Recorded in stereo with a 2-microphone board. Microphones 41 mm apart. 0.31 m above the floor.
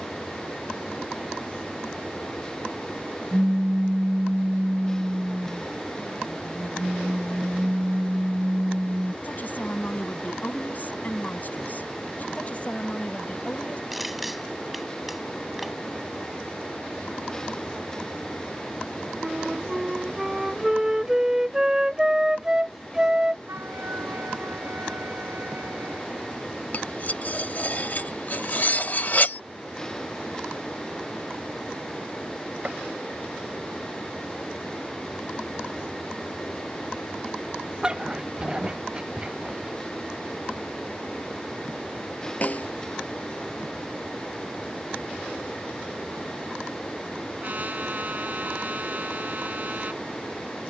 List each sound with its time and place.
3.3 s a pop: 40° right (ahead or behind)
9.2 s a woman speaking: 45° left (ahead or behind)
12.3 s a woman speaking: 35° left (ahead or behind)
13.9 s crushing: 5° right (ahead or behind)
19.2 s a flute: 15° right (ahead or behind)
23.5 s a flute: 65° right (ahead or behind)
26.7 s cutlery clinking: 45° left (ahead or behind)
32.6 s a gunshot: 40° right (ahead or behind)
37.8 s a dog barking: 20° right (ahead or behind)
42.4 s a snare drum: 40° left (ahead or behind)
47.4 s a trumpet: 45° right (ahead or behind)